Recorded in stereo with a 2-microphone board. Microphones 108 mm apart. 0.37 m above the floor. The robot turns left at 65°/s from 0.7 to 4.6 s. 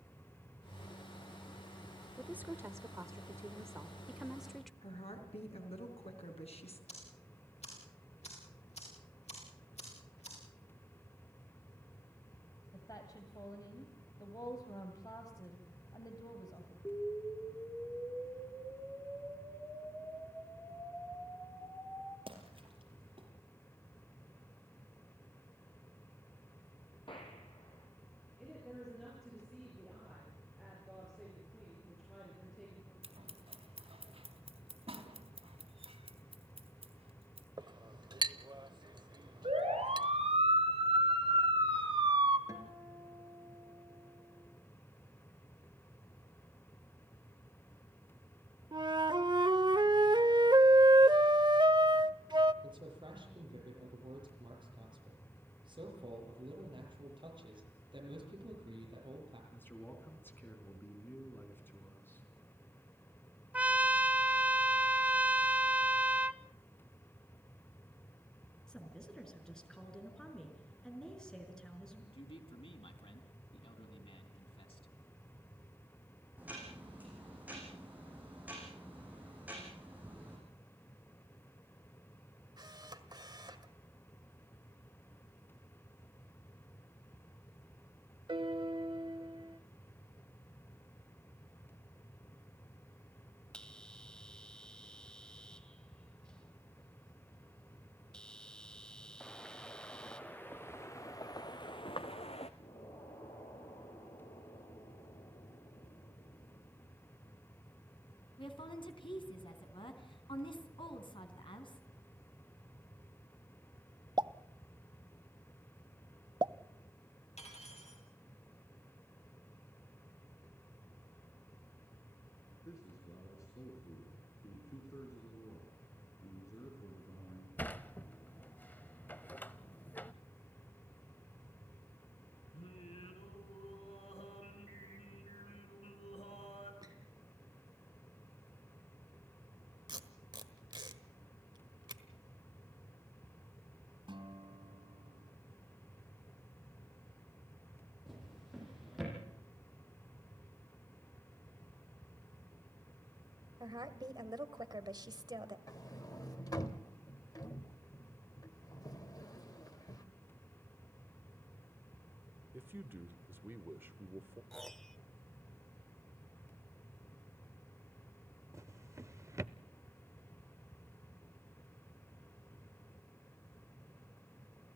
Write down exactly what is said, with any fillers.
With this grotesque apostrophe to himself, he commenced to retreat. Her heart beat a little quicker, but she... The thatch had fallen in, the walls were unplastered, and the door was open. In it there is enough to deceive the eye, add God save the Queen, which might have been taken from... It's so fresh and vivid are the words of Mark's Gospel, so full of little natural touches that most people agree that old Mister Walcott's care will be new life to us. Some visitors have just called in upon me, and they say the town is too deep for me, my friend, the elderly man confessed. We have fallen to pieces, as it were, on this old side of the house. This is God's soul food, through two-thirds of the world, and reserved for divine. Her heart beat a little quicker, but she stilled it. If you do as we wish, we will fall.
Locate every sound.
2.2 s a woman speaking: 10° right (ahead or behind), 0.8 m; by 4.7 s centre (ahead or behind), 0.8 m
4.8 s a woman speaking: 75° left (ahead or behind), 4 m
6.9 s ticking: 85° left, 7.5 m
12.7 s a woman speaking: 35° left (ahead or behind), 2.5 m
16.9 s an explosion: 20° left (ahead or behind), 2 m
22.3 s a splash: 55° right (ahead or behind), 4.5 m
27.1 s a gunshot: 50° left (ahead or behind), 3.5 m
28.4 s a woman speaking: centre (ahead or behind), 7.5 m
33.0 s scissors: 65° right (ahead or behind), 3.5 m
37.6 s a clink: 45° right (ahead or behind), 0.7 m
39.4 s a siren: 75° right (ahead or behind), 5.5 m; by 42.4 s 45° right (ahead or behind), 1.9 m
42.5 s a guitar: 30° right (ahead or behind), 5 m
48.7 s a flute: 45° right (ahead or behind), 0.7 m
52.6 s a man speaking: 45° right (ahead or behind), 9 m
59.5 s a man speaking: 20° left (ahead or behind), 4 m
63.5 s a trumpet: 15° right (ahead or behind), 0.6 m
68.7 s a woman speaking: 10° left (ahead or behind), 5 m
72.1 s a man speaking: 60° left (ahead or behind), 4 m
76.4 s ticking: 15° right (ahead or behind), 8 m
82.6 s a camera shutter: 40° right (ahead or behind), 1.8 m
88.3 s a piano: 50° right (ahead or behind), 0.7 m
93.5 s a bell: 10° left (ahead or behind), 2 m
99.2 s footsteps: 5° left (ahead or behind), 3 m; by 102.5 s 70° left (ahead or behind), 1.6 m
102.6 s an explosion: 65° left (ahead or behind), 9 m
108.4 s a woman speaking: 50° left (ahead or behind), 3.5 m
114.2 s a pop: 45° right (ahead or behind), 0.6 m
117.4 s cutlery clinking: 85° left, 5.5 m
122.7 s a man speaking: 30° left (ahead or behind), 4.5 m
127.6 s a sliding door: 15° left (ahead or behind), 0.6 m
132.5 s singing: 75° left (ahead or behind), 4 m
136.8 s a squeak: 35° right (ahead or behind), 2.5 m
139.9 s tape being pulled: 45° right (ahead or behind), 1.5 m
144.1 s a guitar: 50° right (ahead or behind), 2.5 m
148.1 s a drawer: centre (ahead or behind), 8 m
153.6 s a woman speaking: 40° right (ahead or behind), 1.6 m
155.7 s a sliding door: 35° left (ahead or behind), 1.2 m
162.5 s a man speaking: 20° right (ahead or behind), 0.8 m
164.5 s a piano: 5° left (ahead or behind), 0.9 m
168.5 s a drawer: 30° right (ahead or behind), 0.6 m